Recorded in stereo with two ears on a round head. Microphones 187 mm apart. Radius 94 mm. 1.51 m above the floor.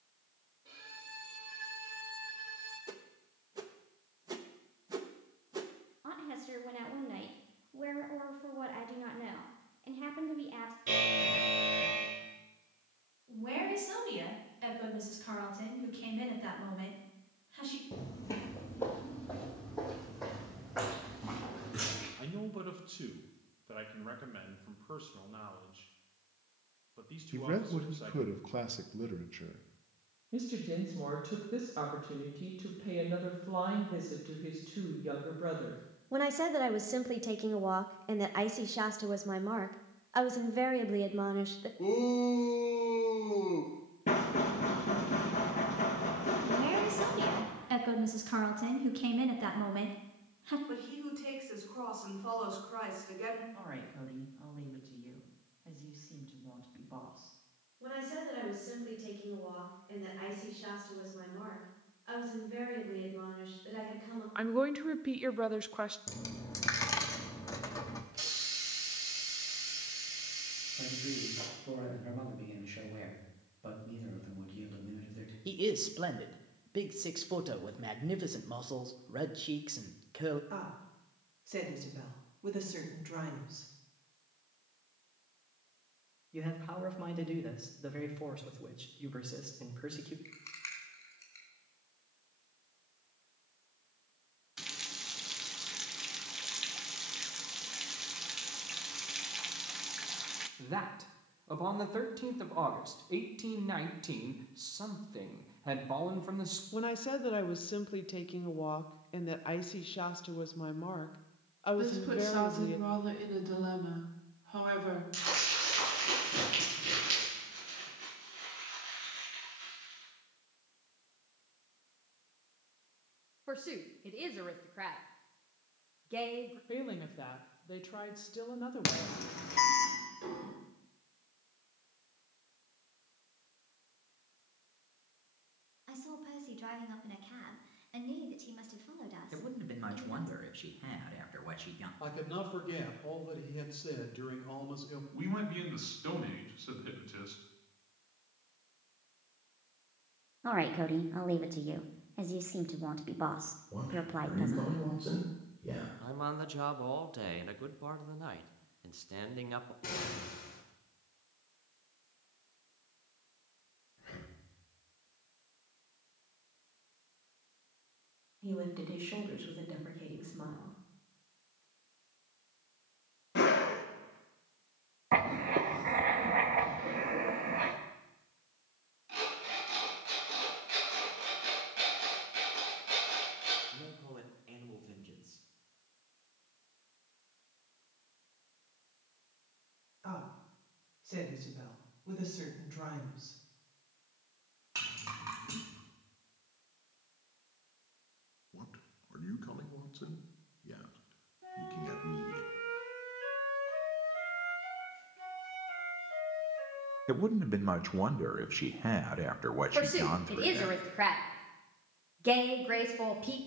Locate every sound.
0.7 s a violin: 20° right (ahead or behind), 5.5 m
2.9 s a whoosh: 20° right (ahead or behind), 1.0 m
6.0 s a woman speaking: 30° right (ahead or behind), 1.2 m
10.9 s a buzzer: 40° right (ahead or behind), 5 m
13.3 s a woman speaking: 50° right (ahead or behind), 7.5 m
17.9 s footsteps: 20° left (ahead or behind), 1.8 m; by 22.1 s 5° right (ahead or behind), 6 m
22.2 s a man speaking: 25° right (ahead or behind), 1.3 m
27.3 s a man speaking: 35° right (ahead or behind), 1.0 m
30.3 s a woman speaking: 30° right (ahead or behind), 1.8 m
36.1 s a woman speaking: 15° right (ahead or behind), 0.9 m
41.8 s a shout: 25° left (ahead or behind), 1.2 m
44.1 s knocking: 35° left (ahead or behind), 1.5 m
46.4 s a woman speaking: 70° right (ahead or behind), 1.2 m
50.7 s a woman speaking: 70° right (ahead or behind), 5.5 m
53.5 s a woman speaking: 10° right (ahead or behind), 3.5 m
57.8 s a woman speaking: 50° right (ahead or behind), 7 m
64.3 s a woman speaking: 5° right (ahead or behind), 0.6 m
66.1 s a dropped coin: 15° left (ahead or behind), 1.0 m
68.1 s a hiss: 20° right (ahead or behind), 2.5 m
70.8 s a man speaking: 30° right (ahead or behind), 6 m
75.5 s a man speaking: 20° right (ahead or behind), 1.0 m
80.5 s a woman speaking: 45° right (ahead or behind), 3 m
86.3 s a man speaking: 5° right (ahead or behind), 2.5 m
90.2 s a rattle: 15° left (ahead or behind), 3 m
94.6 s a running tap: centre (ahead or behind), 0.6 m
100.6 s a man speaking: 20° right (ahead or behind), 1.4 m
106.7 s a woman speaking: 25° left (ahead or behind), 0.8 m
111.8 s a woman speaking: 70° right (ahead or behind), 3 m
115.1 s crumpling: 40° right (ahead or behind), 9 m
117.3 s crumpling: 35° right (ahead or behind), 8.5 m
123.5 s a woman speaking: 10° right (ahead or behind), 0.9 m
126.7 s a woman speaking: 20° left (ahead or behind), 1.1 m
128.8 s an alarm: 50° left (ahead or behind), 1.6 m
130.2 s dishes clattering: 65° right (ahead or behind), 5 m
135.9 s a woman speaking: 50° right (ahead or behind), 1.8 m
139.3 s a man speaking: 60° right (ahead or behind), 1.8 m
142.0 s a man speaking: 25° left (ahead or behind), 1.8 m
145.1 s a man speaking: 75° right (ahead or behind), 3 m
150.4 s a woman speaking: 10° right (ahead or behind), 1.1 m
153.7 s a man speaking: 5° right (ahead or behind), 4.5 m
156.0 s a man speaking: 75° right (ahead or behind), 0.7 m
159.8 s an explosion: 40° left (ahead or behind), 1.4 m
164.0 s breathing: 70° left (ahead or behind), 1.2 m
168.4 s a woman speaking: 10° right (ahead or behind), 3 m
173.3 s a scream: 55° left (ahead or behind), 1.2 m
175.1 s writing: 40° right (ahead or behind), 1.0 m
179.1 s an alarm clock: 50° right (ahead or behind), 6.5 m
183.7 s a man speaking: 40° right (ahead or behind), 3.5 m
190.0 s a woman speaking: 40° right (ahead or behind), 7 m
194.8 s a rattle: 15° right (ahead or behind), 3 m
198.5 s a man speaking: 65° left (ahead or behind), 1.3 m
201.4 s a flute: 70° right (ahead or behind), 4 m
207.1 s a man speaking: 15° right (ahead or behind), 0.7 m
209.8 s a woman speaking: 10° right (ahead or behind), 2 m